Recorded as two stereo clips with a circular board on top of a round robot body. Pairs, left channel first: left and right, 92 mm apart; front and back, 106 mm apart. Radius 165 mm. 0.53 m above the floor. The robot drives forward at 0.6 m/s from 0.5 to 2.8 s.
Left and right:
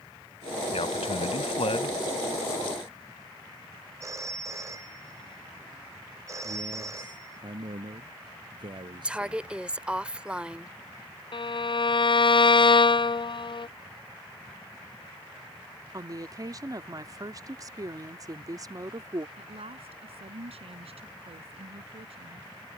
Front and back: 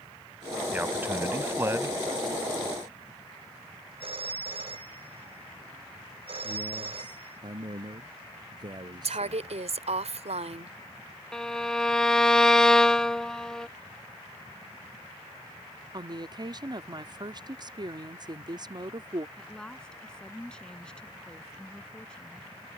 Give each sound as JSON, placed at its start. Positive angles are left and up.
{"t": 0.7, "sound": "a man speaking", "azimuth_deg": 105}
{"t": 4.0, "sound": "a phone ringing", "azimuth_deg": -150}
{"t": 6.4, "sound": "a man speaking", "azimuth_deg": -130}
{"t": 9.0, "sound": "a woman speaking", "azimuth_deg": -170}
{"t": 11.3, "sound": "a violin", "azimuth_deg": 85}
{"t": 15.9, "sound": "a woman speaking", "azimuth_deg": -135}
{"t": 19.4, "sound": "a woman speaking", "azimuth_deg": -85}